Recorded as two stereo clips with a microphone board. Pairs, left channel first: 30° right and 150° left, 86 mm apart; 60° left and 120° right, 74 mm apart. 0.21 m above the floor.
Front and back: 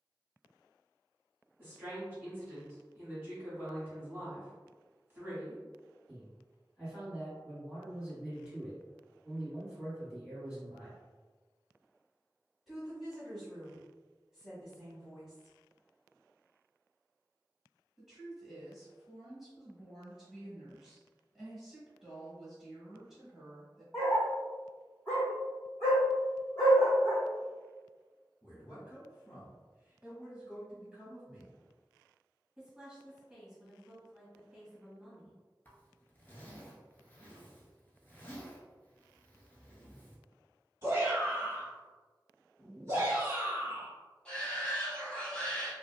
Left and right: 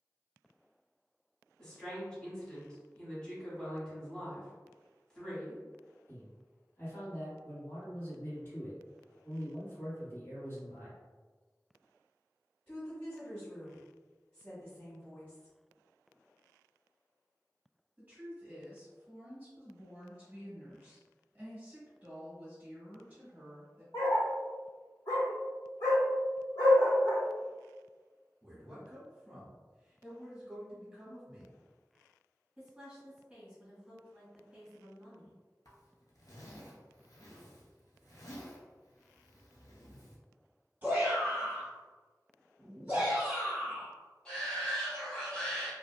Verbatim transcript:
A strange incident in the Duke of Wellington's life. three. I found that when water was admitted to it, only one-fourth of the air was imbibed. To the visitor's room, said the same voice. The truth is, Florence was born to be a nurse, and a sick doll was dearer to her than... Where do I come from? And what is going to become of me? His fleshless face would have looked like the face of a mummy.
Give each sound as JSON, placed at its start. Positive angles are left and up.
{"t": 1.6, "sound": "a woman speaking", "azimuth_deg": 125, "distance_m": 1.4}
{"t": 6.1, "sound": "a man speaking", "azimuth_deg": 80, "distance_m": 2.0}
{"t": 12.7, "sound": "a woman speaking", "azimuth_deg": 65, "distance_m": 1.2}
{"t": 18.0, "sound": "a woman speaking", "azimuth_deg": -130, "distance_m": 1.0}
{"t": 23.9, "sound": "a dog barking", "azimuth_deg": 55, "distance_m": 1.4}
{"t": 28.4, "sound": "a man speaking", "azimuth_deg": -170, "distance_m": 1.3}
{"t": 32.6, "sound": "a woman speaking", "azimuth_deg": -150, "distance_m": 1.5}
{"t": 35.6, "sound": "a zipper", "azimuth_deg": 35, "distance_m": 0.7}
{"t": 40.8, "sound": "a shout", "azimuth_deg": -175, "distance_m": 1.8}
{"t": 44.2, "sound": "a shout", "azimuth_deg": 15, "distance_m": 1.1}